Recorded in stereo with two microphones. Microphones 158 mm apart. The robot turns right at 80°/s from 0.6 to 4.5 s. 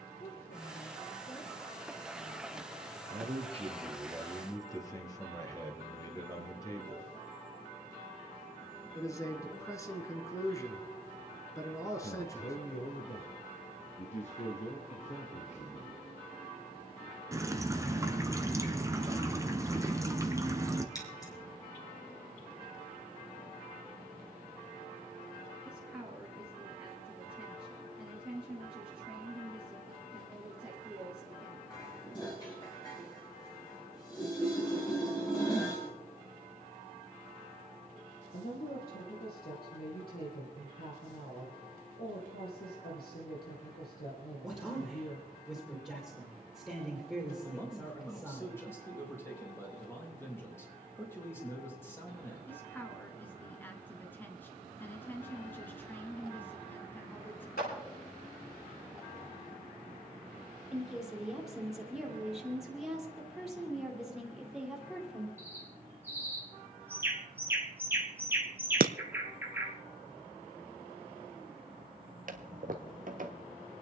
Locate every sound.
0.2 s a woman speaking: 80° left, 5.5 m; by 3.0 s 85° right, 5.5 m
3.1 s a man speaking: 85° right, 2 m; by 7.0 s 25° left, 2 m
8.9 s a man speaking: 20° left (ahead or behind), 1.3 m
12.0 s a man speaking: 45° left (ahead or behind), 1.7 m
17.3 s dripping: 20° right (ahead or behind), 0.9 m
20.9 s scissors: 20° left (ahead or behind), 3 m
25.6 s a woman speaking: 5° right (ahead or behind), 2 m
31.7 s dishes clattering: 30° left (ahead or behind), 5.5 m
38.3 s a woman speaking: 70° left (ahead or behind), 4 m
44.4 s a man speaking: 10° left (ahead or behind), 4.5 m
47.4 s a man speaking: 15° left (ahead or behind), 4 m
52.5 s a woman speaking: 10° left (ahead or behind), 1.6 m
57.6 s a clap: 75° left (ahead or behind), 7 m
60.7 s a woman speaking: centre (ahead or behind), 3 m
65.4 s a bird: 15° right (ahead or behind), 1.9 m
68.8 s breaking glass: 65° right (ahead or behind), 0.5 m
72.3 s a toilet flushing: 60° right (ahead or behind), 1.2 m